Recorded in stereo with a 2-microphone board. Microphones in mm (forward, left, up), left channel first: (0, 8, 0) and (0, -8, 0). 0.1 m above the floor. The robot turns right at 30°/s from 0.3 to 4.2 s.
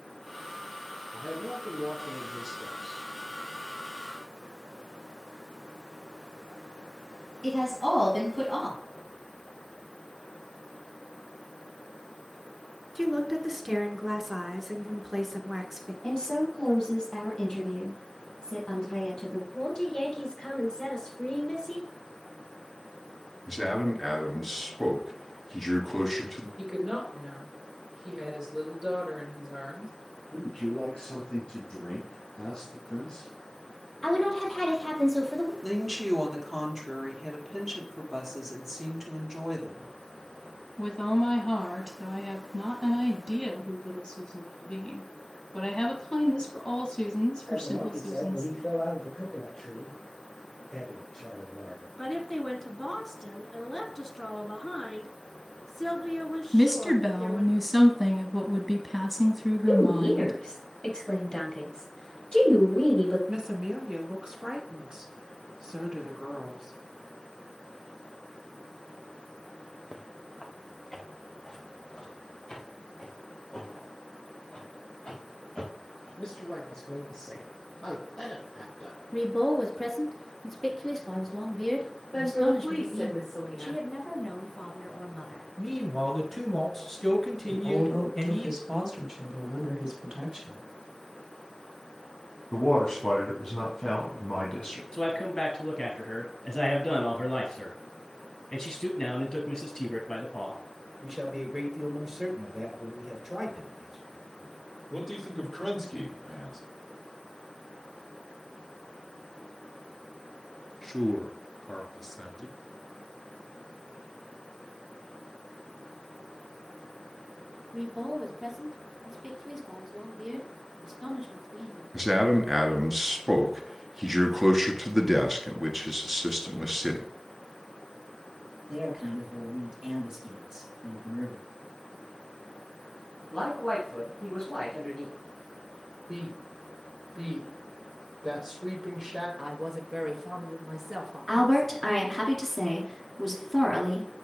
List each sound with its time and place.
1.1 s a man speaking: 25° left, 3.5 m; by 3.1 s 85° left, 3.5 m
7.4 s a woman speaking: 10° left (ahead or behind), 3 m
12.9 s a woman speaking: 20° right (ahead or behind), 1.2 m
16.0 s a woman speaking: 50° left (ahead or behind), 4 m
19.5 s a woman speaking: 40° left (ahead or behind), 2.0 m
23.5 s a man speaking: centre (ahead or behind), 1.7 m
26.6 s a woman speaking: 45° right (ahead or behind), 2.5 m
30.3 s a man speaking: 50° left (ahead or behind), 4 m
34.0 s a woman speaking: 25° left (ahead or behind), 2.5 m
35.6 s a woman speaking: 20° right (ahead or behind), 2.0 m
40.8 s a woman speaking: 55° left (ahead or behind), 2.5 m
47.5 s a man speaking: 40° left (ahead or behind), 3 m
52.0 s a woman speaking: 20° left (ahead or behind), 1.3 m
56.5 s a woman speaking: 10° right (ahead or behind), 1.4 m
59.7 s a woman speaking: 45° left (ahead or behind), 3 m
63.3 s a woman speaking: 60° right (ahead or behind), 2.0 m
69.9 s footsteps: 5° right (ahead or behind), 1.1 m; by 76.1 s 50° left (ahead or behind), 5 m
76.2 s a man speaking: 55° left (ahead or behind), 4.5 m
79.1 s a woman speaking: 10° left (ahead or behind), 1.9 m
82.1 s a woman speaking: 35° left (ahead or behind), 3 m
83.6 s a woman speaking: 30° left (ahead or behind), 1.5 m
85.6 s a man speaking: 15° left (ahead or behind), 1.4 m
87.5 s a woman speaking: 50° right (ahead or behind), 2.5 m
92.5 s a man speaking: 50° left (ahead or behind), 3 m
94.9 s a man speaking: 45° left (ahead or behind), 1.8 m
101.0 s a man speaking: 35° right (ahead or behind), 2.0 m
104.9 s a man speaking: 5° left (ahead or behind), 2.5 m
110.8 s a man speaking: 15° left (ahead or behind), 1.2 m
117.7 s a woman speaking: 25° right (ahead or behind), 2 m
121.9 s a man speaking: 20° right (ahead or behind), 1.1 m
128.7 s a man speaking: 45° right (ahead or behind), 2.5 m
133.3 s a man speaking: 50° left (ahead or behind), 3.5 m
136.1 s a woman speaking: 20° right (ahead or behind), 2 m
139.4 s a woman speaking: 40° right (ahead or behind), 1.6 m
141.3 s a woman speaking: centre (ahead or behind), 1.7 m